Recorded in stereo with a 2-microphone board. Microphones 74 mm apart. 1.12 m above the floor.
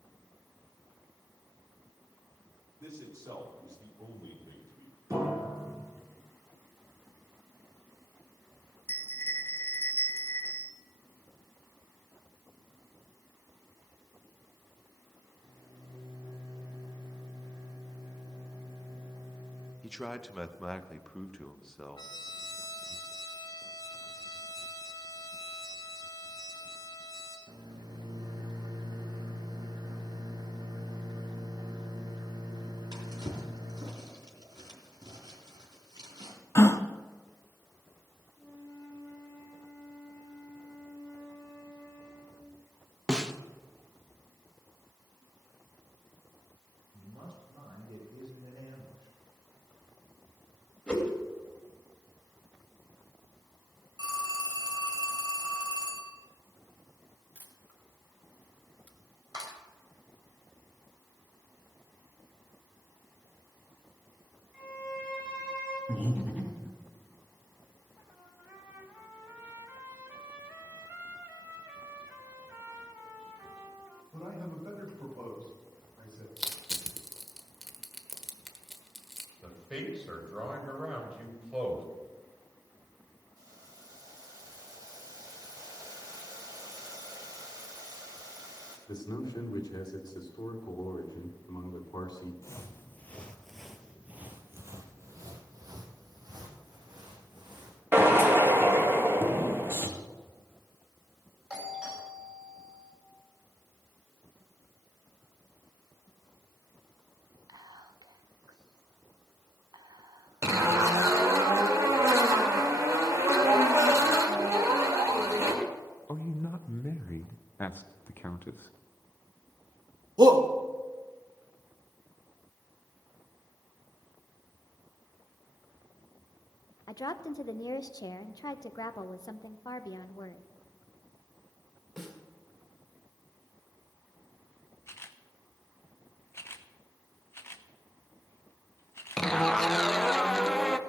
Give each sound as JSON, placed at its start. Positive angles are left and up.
{"t": 2.8, "sound": "a man speaking", "side_deg": -40, "distance_m": 3.0}
{"t": 5.1, "sound": "a piano", "side_deg": -45, "distance_m": 5.0}
{"t": 8.9, "sound": "a bell", "side_deg": 30, "distance_m": 1.8}
{"t": 15.4, "sound": "a microwave", "side_deg": -85, "distance_m": 3.5}
{"t": 19.8, "sound": "a man speaking", "side_deg": 5, "distance_m": 0.8}
{"t": 22.0, "sound": "a trumpet", "side_deg": 70, "distance_m": 1.8}
{"t": 27.5, "sound": "a microwave", "side_deg": -65, "distance_m": 1.0}
{"t": 32.9, "sound": "a drawer", "side_deg": -70, "distance_m": 4.0}
{"t": 36.5, "sound": "a gasp", "side_deg": 35, "distance_m": 0.6}
{"t": 38.4, "sound": "a flute", "side_deg": -30, "distance_m": 2.5}
{"t": 43.1, "sound": "a snare drum", "side_deg": -10, "distance_m": 0.9}
{"t": 46.9, "sound": "a man speaking", "side_deg": -75, "distance_m": 3.0}
{"t": 50.9, "sound": "a whoosh", "side_deg": 10, "distance_m": 2.5}
{"t": 54.0, "sound": "a phone ringing", "side_deg": -65, "distance_m": 3.0}
{"t": 57.4, "sound": "a camera shutter", "side_deg": 20, "distance_m": 2.0}
{"t": 59.3, "sound": "a clap", "side_deg": -60, "distance_m": 4.0}
{"t": 64.5, "sound": "a violin", "side_deg": -15, "distance_m": 6.0}
{"t": 65.9, "sound": "breathing", "side_deg": -15, "distance_m": 3.0}
{"t": 68.0, "sound": "a trumpet", "side_deg": -25, "distance_m": 4.0}
{"t": 74.1, "sound": "a man speaking", "side_deg": -60, "distance_m": 7.0}
{"t": 76.4, "sound": "crushing", "side_deg": 0, "distance_m": 1.3}
{"t": 79.4, "sound": "a man speaking", "side_deg": -15, "distance_m": 4.5}
{"t": 83.4, "sound": "boiling", "side_deg": -50, "distance_m": 4.0}
{"t": 88.9, "sound": "a man speaking", "side_deg": 55, "distance_m": 2.5}
{"t": 92.4, "sound": "footsteps", "side_deg": 40, "distance_m": 1.6}
{"t": 97.9, "sound": "a drill", "side_deg": -30, "distance_m": 1.6}
{"t": 101.5, "sound": "a doorbell", "side_deg": -15, "distance_m": 5.0}
{"t": 107.5, "sound": "whispering", "side_deg": -60, "distance_m": 0.7}
{"t": 110.4, "sound": "a zipper", "side_deg": -35, "distance_m": 2.5}
{"t": 116.1, "sound": "a man speaking", "side_deg": 25, "distance_m": 0.5}
{"t": 120.2, "sound": "a shout", "side_deg": -65, "distance_m": 1.7}
{"t": 126.9, "sound": "a woman speaking", "side_deg": 55, "distance_m": 0.6}
{"t": 132.0, "sound": "a snare drum", "side_deg": 0, "distance_m": 2.5}
{"t": 134.9, "sound": "a camera shutter", "side_deg": 35, "distance_m": 0.8}
{"t": 139.2, "sound": "a zipper", "side_deg": 10, "distance_m": 0.7}